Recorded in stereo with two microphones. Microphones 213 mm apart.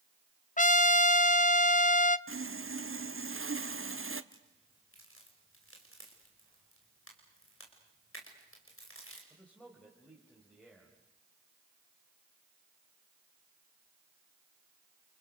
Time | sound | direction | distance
0.6 | a trumpet | 35° left (ahead or behind) | 0.6 m
2.3 | sawing | 75° right (ahead or behind) | 1.0 m
4.3 | a crack | 80° left | 5.5 m
9.3 | a man speaking | 5° left (ahead or behind) | 4.5 m